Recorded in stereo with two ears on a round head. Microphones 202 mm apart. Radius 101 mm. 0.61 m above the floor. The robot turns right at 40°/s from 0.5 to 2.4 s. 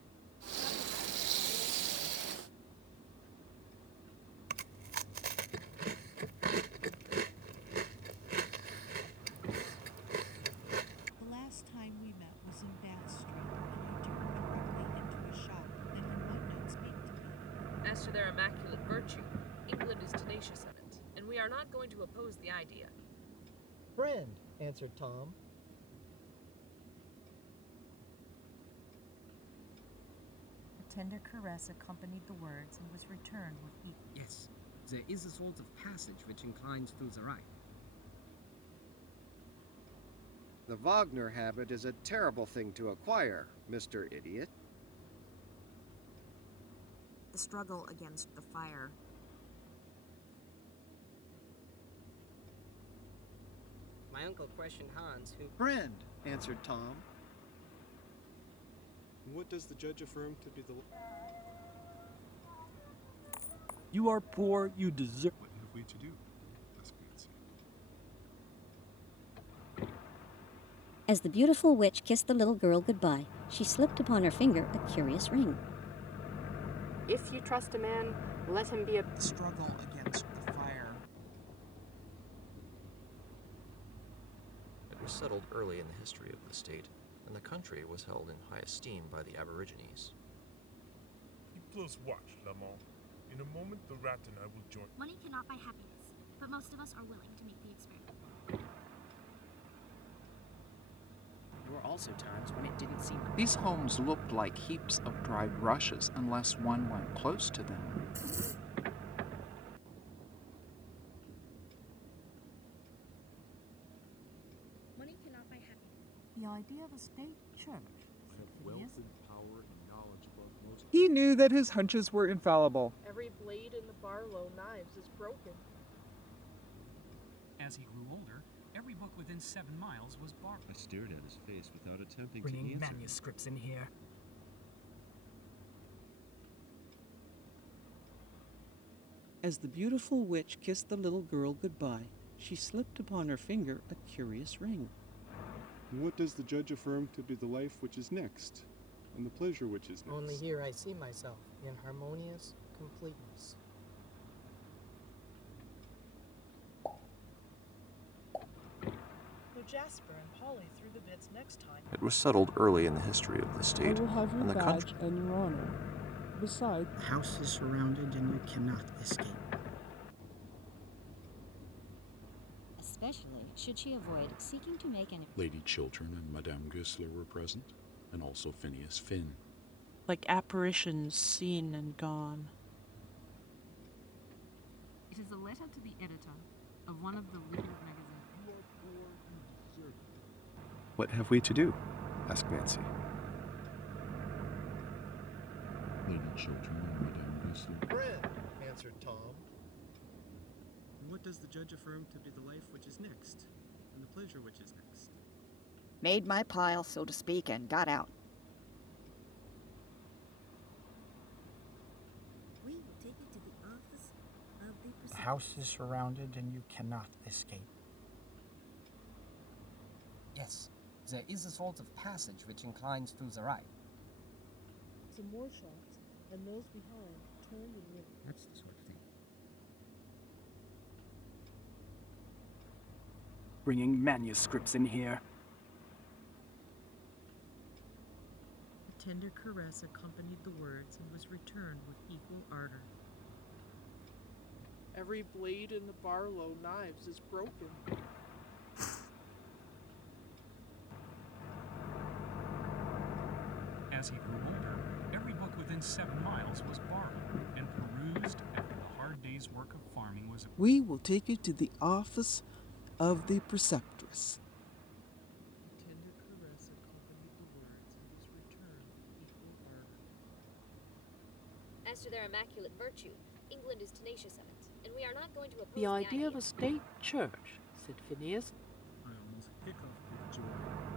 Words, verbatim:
The last time we met was in Bath Street, and you turned directly into a shop, and you might not speak to me. As to their immaculate virtue, England is tenacious of it, and we are not going to oppose the idea. Friend, answered Tom. A tender caress accompanied the words and was returned with equal. Yes, there is a sort of passage which inclines to the right. The Wagner habit is a terrible thing to acquire, Mister Idiot. The struggle against the fire. My uncle questioned Hans, who... Friend, answered Tom. What does the judge affirm to be the... You are poor, you deserve... What have we to do? asked Nancy. As the beautiful witch kissed the little girl goodbye, she slipped upon her finger a curious ring. If you trust a man, let him be a... The struggle against the fire. It was settled early in the history of the state, and the country was held in high esteem by the Aborigines. Keep close watch, Lamont. In a moment, the rat and I will join. Money cannot buy happiness, but most of us are willing to make the experiment. There were also times when it didn't seem... These homes looked like heaps of dried rushes unless one went close to them. Money cannot buy happiness. The idea of a state church. Wealth and power and knowledge above most... He knew that his hunches were infallible. Every blade in the Barlow knives is broken. As he grew older, every book within seven miles was borrowed. I stared at his face without attempting Bringing to answer. Bringing manuscripts in here. As the beautiful witch kissed the little girl goodbye, she slipped upon her finger a curious ring. What does the judge affirm to be the life which is next, and the pleasure which is next? Only here I see myself in harmonious completeness. Jasper and Polly threw the bits next time. It was settled early in the history of the state. I will have your and the badge country. And your honor. Besides, the house is surrounded and you cannot escape. Especially should she avoid seeking to make any... Lady Chiltern and Madame Goesler were present, and also Phineas Finn. Like apparitions seen and gone. It is a letter to the editor of one of the leading magazines. What have we to do? asked Nancy. Lady Chiltern and Madame Goesler. Friend, answered Tom. What does the judge affirm to be the life which is next, and the pleasure which is next? Made my pile, so to speak, and got out. We will take it to the office of the proceedings. The house is surrounded and you cannot escape. Yes. There is a sort of passage which inclines to the right. Some more shots, and those behind turned and ran. That's the sort of thing. Bringing manuscripts in here. A tender caress accompanied the words and was returned with equal ardor. Every blade in the Barlow knives is broken. As he grew older, every book within seven miles was borrowed and perused after the hard day's work of farming was... We will take you to the office of the preceptress. A tender caress accompanied the words and was returned with equal ardor. As to their immaculate virtue, England is tenacious of it, and we are not going to oppose the, the idea. The idea of a state church, said Phineas. I almost hiccuped with joy.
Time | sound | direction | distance
4.5 | chewing | 45° right (ahead or behind) | ?
11.2 | a woman speaking | 80° left | ?
17.8 | a woman speaking | 60° right (ahead or behind) | ?
24.0 | a man speaking | 30° right (ahead or behind) | ?
30.8 | a woman speaking | 10° right (ahead or behind) | ?
34.1 | a man speaking | 85° left | ?
40.7 | a man speaking | 45° right (ahead or behind) | ?
47.3 | a woman speaking | 15° left (ahead or behind) | ?
54.1 | a man speaking | 55° right (ahead or behind) | ?
55.6 | a man speaking | 50° left (ahead or behind) | ?
59.2 | a man speaking | 40° left (ahead or behind) | ?
60.9 | a dropped coin | 15° left (ahead or behind) | ?
63.9 | a man speaking | 10° right (ahead or behind) | ?
65.4 | a man speaking | 55° right (ahead or behind) | ?
71.1 | a woman speaking | 30° left (ahead or behind) | ?
77.1 | a woman speaking | 10° right (ahead or behind) | ?
79.2 | a woman speaking | 50° right (ahead or behind) | ?
84.9 | a man speaking | 55° right (ahead or behind) | ?
91.5 | a man speaking | 45° right (ahead or behind) | ?
95.0 | a woman speaking | 70° right (ahead or behind) | ?
101.7 | a man speaking | 45° left (ahead or behind) | ?
103.4 | a woman speaking | 5° left (ahead or behind) | ?
108.0 | a zipper | 15° right (ahead or behind) | ?
115.0 | a woman speaking | 45° left (ahead or behind) | ?
116.4 | a woman speaking | 10° right (ahead or behind) | ?
118.3 | a man speaking | 65° left (ahead or behind) | ?
120.9 | a woman speaking | 10° right (ahead or behind) | ?
123.0 | a woman speaking | 5° left (ahead or behind) | ?
127.6 | a man speaking | 70° right (ahead or behind) | ?
130.7 | a man speaking | 85° right | ?
132.4 | a man speaking | 70° left (ahead or behind) | ?
139.4 | a woman speaking | 35° right (ahead or behind) | ?
145.9 | a man speaking | 40° right (ahead or behind) | ?
150.1 | a man speaking | 20° right (ahead or behind) | ?
156.8 | a pop | 10° left (ahead or behind) | ?
159.6 | a woman speaking | 35° left (ahead or behind) | ?
161.9 | a man speaking | 10° right (ahead or behind) | ?
163.8 | a woman speaking | 25° left (ahead or behind) | ?
167.0 | a man speaking | 65° right (ahead or behind) | ?
172.8 | a woman speaking | 85° left | ?
175.4 | a man speaking | 55° left (ahead or behind) | ?
180.1 | a woman speaking | 5° right (ahead or behind) | ?
185.1 | a woman speaking | 75° left (ahead or behind) | ?
188.3 | a man speaking | 45° left (ahead or behind) | ?
191.0 | a man speaking | 5° left (ahead or behind) | ?
196.1 | a man speaking | 80° left | ?
197.9 | a man speaking | 40° right (ahead or behind) | ?
201.0 | a man speaking | 75° right (ahead or behind) | ?
206.0 | a woman speaking | 15° left (ahead or behind) | ?
212.6 | a woman speaking | 70° right (ahead or behind) | ?
215.1 | a man speaking | 10° right (ahead or behind) | ?
220.3 | a man speaking | 20° right (ahead or behind) | ?
225.1 | a woman speaking | 15° left (ahead or behind) | ?
228.2 | a man speaking | 60° left (ahead or behind) | ?
233.7 | a man speaking | 10° left (ahead or behind) | ?
238.9 | a woman speaking | 80° left | ?
244.9 | a woman speaking | 35° left (ahead or behind) | ?
248.8 | a whoosh | 60° left (ahead or behind) | ?
253.9 | a man speaking | 75° right (ahead or behind) | ?
260.6 | a woman speaking | 20° left (ahead or behind) | ?
265.7 | a woman speaking | 75° left (ahead or behind) | ?
271.9 | a woman speaking | 30° left (ahead or behind) | ?
275.8 | a woman speaking | 5° left (ahead or behind) | ?
279.0 | a man speaking | 50° left (ahead or behind) | ?